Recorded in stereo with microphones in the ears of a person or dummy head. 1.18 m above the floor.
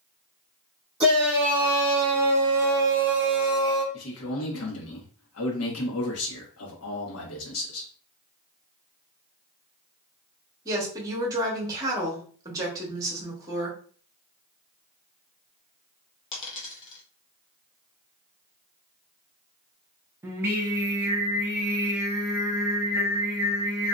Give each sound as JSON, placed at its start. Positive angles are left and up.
{"t": 1.0, "sound": "a shout", "side_deg": -10, "distance_m": 1.1}
{"t": 3.9, "sound": "a man speaking", "side_deg": 85, "distance_m": 1.1}
{"t": 10.7, "sound": "a woman speaking", "side_deg": -20, "distance_m": 0.9}
{"t": 16.3, "sound": "a dropped coin", "side_deg": 25, "distance_m": 0.6}
{"t": 20.2, "sound": "singing", "side_deg": -10, "distance_m": 0.5}